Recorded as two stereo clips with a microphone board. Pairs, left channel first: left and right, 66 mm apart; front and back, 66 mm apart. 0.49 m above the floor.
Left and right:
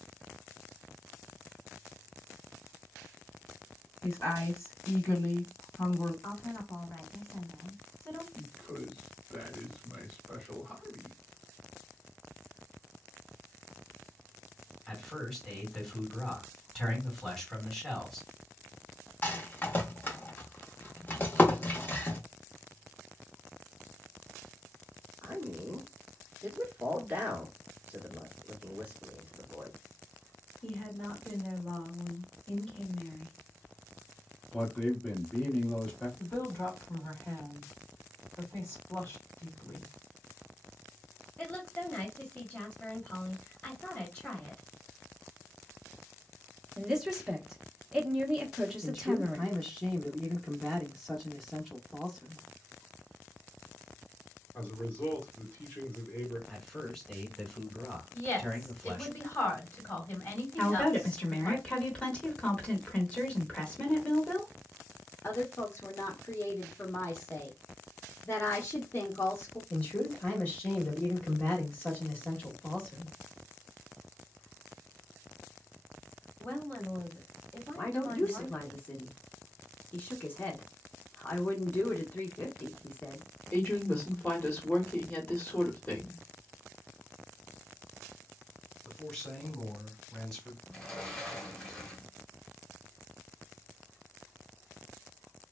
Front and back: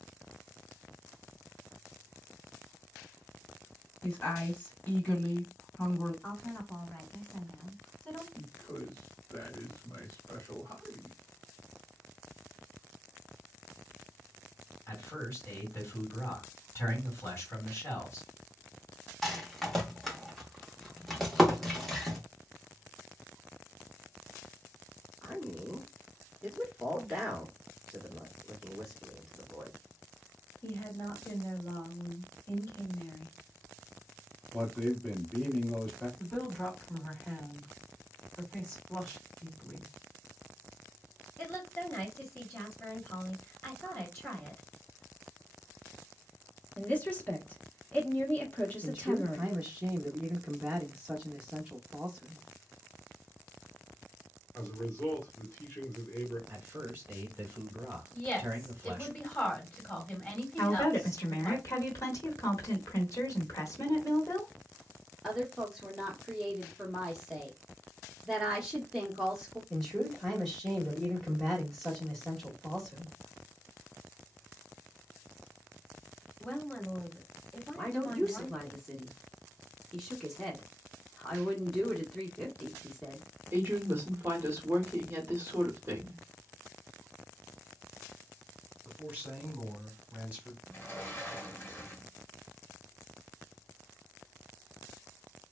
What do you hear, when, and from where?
4.0 s a woman speaking: 60° left, 1.8 m
6.2 s a woman speaking: 65° left, 1.8 m
8.3 s a man speaking: 10° right, 1.3 m
14.9 s a man speaking: 5° left, 1.8 m
19.2 s a rattle: 80° left, 0.7 m
25.2 s a man speaking: 105° right, 0.8 m
30.6 s a woman speaking: 15° left, 1.7 m
34.5 s a man speaking: 70° left, 0.9 m
36.2 s a woman speaking: 70° left, 1.7 m
41.4 s a woman speaking: 35° left, 1.5 m
46.8 s a woman speaking: 15° right, 0.8 m
48.8 s a man speaking: 160° left, 0.7 m
54.5 s a man speaking: 45° left, 1.5 m
56.5 s a man speaking: 170° left, 1.3 m
58.1 s a woman speaking: 60° left, 1.7 m
60.6 s a woman speaking: 20° left, 1.3 m
65.2 s a woman speaking: 95° left, 0.9 m
69.7 s a man speaking: 85° left, 1.4 m
76.4 s a woman speaking: 50° left, 1.1 m
77.8 s a woman speaking: 85° left, 1.0 m
83.5 s a woman speaking: 150° left, 0.9 m
88.8 s a man speaking: 160° left, 1.4 m
90.7 s a sliding door: 20° left, 1.1 m